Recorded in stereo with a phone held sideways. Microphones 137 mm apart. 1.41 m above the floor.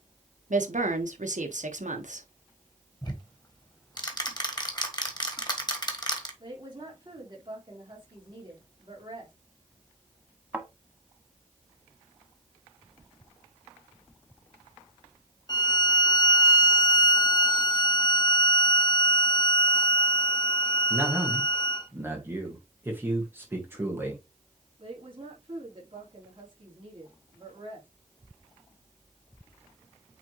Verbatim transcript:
Miss Burns received six months. But it was not food that Buck and the Huskies needed, but rest. Not I. Not you, if you speak truly. But it was not food that Buck and the Huskies needed, but rest.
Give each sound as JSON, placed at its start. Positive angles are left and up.
{"t": 0.5, "sound": "a woman speaking", "side_deg": -65, "distance_m": 1.5}
{"t": 3.0, "sound": "ticking", "side_deg": 30, "distance_m": 1.4}
{"t": 6.4, "sound": "a woman speaking", "side_deg": -35, "distance_m": 3.5}
{"t": 10.5, "sound": "a thud", "side_deg": -10, "distance_m": 1.2}
{"t": 15.5, "sound": "a violin", "side_deg": 30, "distance_m": 1.0}
{"t": 20.9, "sound": "a man speaking", "side_deg": -15, "distance_m": 1.8}
{"t": 24.8, "sound": "a woman speaking", "side_deg": -40, "distance_m": 4.0}